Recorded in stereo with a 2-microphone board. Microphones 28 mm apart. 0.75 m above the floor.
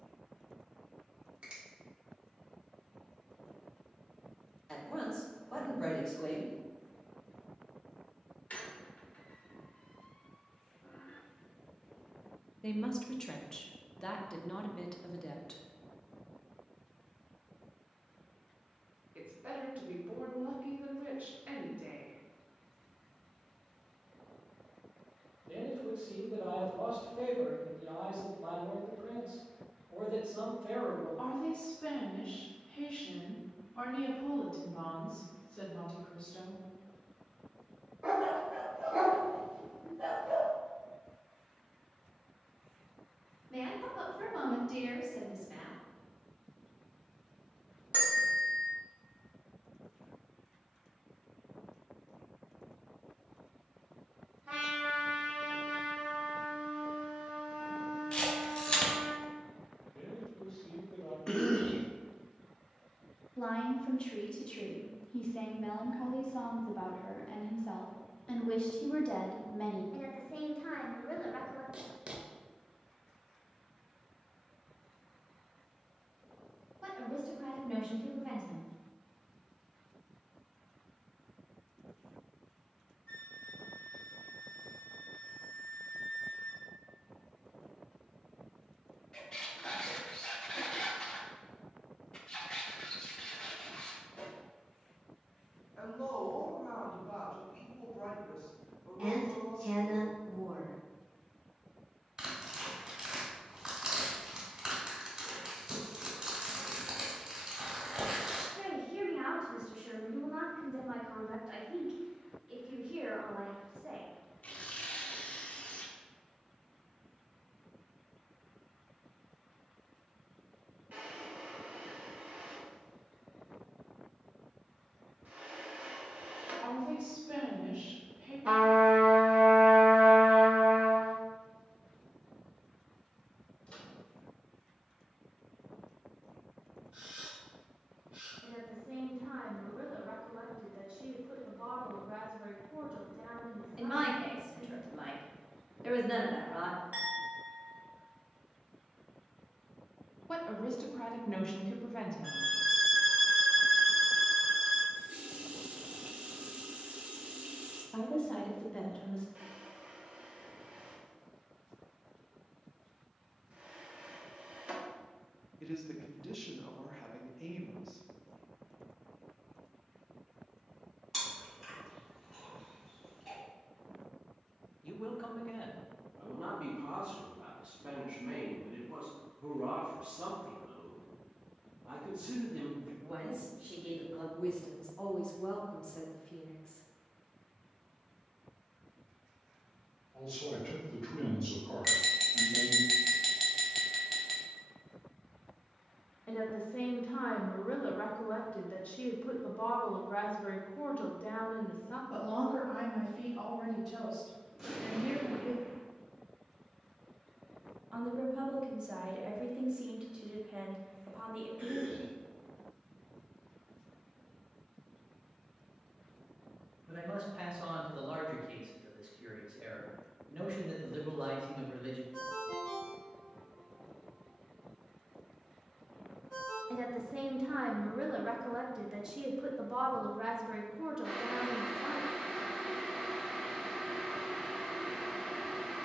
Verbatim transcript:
At once, Button-Bright exclaimed, "They must retrench. That did not admit of a doubt." It's better to be born lucky than rich any day. Then it would seem that I have lost favor in the eyes of my lord the prince, or that some fairer woman— "Are they Spanish, Haytian, or Neapolitan bonds?" said Monte Cristo. "May I pop up for a moment, dear?" said Miss Mapp. Then it would seem that I— Flying from tree to tree, he sang melancholy songs about her and himself, and wished he were dead many. And at the same time Marilla recollected— What aristocratic notion could prevent him? And lo, all around about with equal brightness arose Aunt a lustre. Hannah More. Pray hear me out, Mister Sherman. You will not condemn my conduct, I think, if you hear all I have to say. Are they Spanish? Hey- And at the same time Marilla recollected that she had put the bottle of raspberry cordial down in the cellar. In my case, interrupted Mike, there was none of that rot. What aristocratic notion could prevent him? By the side of the bed was It is the condition of our having aims. You will come again. I will not be positive about the Spanish maid, but it was hurrah for something, Lou. I consider them— Once she gave a club wisdom is always welcome, said the Phoenix. Also, I took the twins apart and made... And at the same time Marilla recollected that she had put the bottle of raspberry cordial down in the cellar. But longer I my feet already toast, and here my big... On the Republican side, everything seemed to depend upon the... But I must pass on to the larger cases of this curious error. The notion that the liberalizing of religion... And at the same time Marilla recollected that she had put the bottle of raspberry cordial down in the cellar.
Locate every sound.
1.4 s a finger snap: 45° right (ahead or behind), 1.3 m
4.7 s a woman speaking: 20° left (ahead or behind), 1.7 m
8.5 s a squeak: 55° left (ahead or behind), 0.6 m
12.6 s a woman speaking: 20° left (ahead or behind), 0.5 m
19.1 s a woman speaking: 65° right (ahead or behind), 1.0 m
25.5 s a man speaking: 45° right (ahead or behind), 1.8 m
31.2 s a woman speaking: 25° left (ahead or behind), 1.3 m
38.0 s a dog barking: 45° right (ahead or behind), 1.2 m
43.5 s a woman speaking: 10° right (ahead or behind), 1.8 m
47.9 s a bell: 70° right (ahead or behind), 1.2 m
54.5 s a trumpet: 50° right (ahead or behind), 1.2 m
58.1 s a camera shutter: 35° left (ahead or behind), 0.9 m
60.0 s a man speaking: 25° left (ahead or behind), 1.0 m
61.3 s a cough: 20° left (ahead or behind), 0.6 m
63.4 s a woman speaking: 35° left (ahead or behind), 0.8 m
69.9 s a woman speaking: 35° left (ahead or behind), 1.0 m
71.7 s writing: 40° right (ahead or behind), 0.6 m
76.8 s a woman speaking: 30° right (ahead or behind), 1.7 m
83.1 s a flute: 45° left (ahead or behind), 0.6 m
89.1 s a squeak: 25° left (ahead or behind), 0.6 m
94.1 s a pop: 60° left (ahead or behind), 1.5 m
95.8 s a woman speaking: 20° left (ahead or behind), 1.2 m
99.0 s a woman speaking: 40° right (ahead or behind), 1.2 m
102.2 s tearing paper: 30° right (ahead or behind), 1.5 m
108.6 s a woman speaking: 25° right (ahead or behind), 1.1 m
114.4 s tearing paper: 65° left (ahead or behind), 0.6 m
120.9 s a drawer: 75° right (ahead or behind), 1.0 m
126.6 s a woman speaking: 50° right (ahead or behind), 1.8 m
128.4 s a trumpet: 40° right (ahead or behind), 0.6 m
133.7 s a microwave: 40° left (ahead or behind), 1.0 m
136.9 s a camera shutter: 60° right (ahead or behind), 1.6 m
138.4 s a woman speaking: 45° right (ahead or behind), 1.3 m
143.8 s a woman speaking: 20° right (ahead or behind), 0.9 m
146.9 s a clink: 70° right (ahead or behind), 1.3 m
150.3 s a woman speaking: 25° left (ahead or behind), 0.6 m
152.2 s a violin: 5° right (ahead or behind), 0.9 m
154.9 s a running tap: 55° right (ahead or behind), 0.5 m
157.9 s a woman speaking: 35° left (ahead or behind), 0.8 m
159.3 s a drawer: 50° right (ahead or behind), 0.7 m
165.6 s a man speaking: centre (ahead or behind), 0.6 m
171.1 s chewing: 5° left (ahead or behind), 2.0 m
174.8 s a man speaking: 35° left (ahead or behind), 0.6 m
176.2 s a man speaking: 45° right (ahead or behind), 0.8 m
183.0 s a woman speaking: 50° right (ahead or behind), 1.9 m
184.3 s a woman speaking: 30° left (ahead or behind), 0.9 m
190.1 s a man speaking: 20° left (ahead or behind), 1.8 m
191.8 s tapping: 5° right (ahead or behind), 0.7 m
196.3 s a woman speaking: 55° left (ahead or behind), 0.7 m
202.1 s a woman speaking: centre (ahead or behind), 1.3 m
204.5 s an explosion: 15° right (ahead or behind), 1.7 m
207.9 s a woman speaking: 35° right (ahead or behind), 0.8 m
211.6 s a cough: 70° right (ahead or behind), 1.9 m
216.9 s a man speaking: 35° right (ahead or behind), 1.0 m
222.1 s a ringtone: 35° left (ahead or behind), 1.9 m
226.7 s a woman speaking: 25° right (ahead or behind), 0.6 m
231.0 s boiling: 10° right (ahead or behind), 1.8 m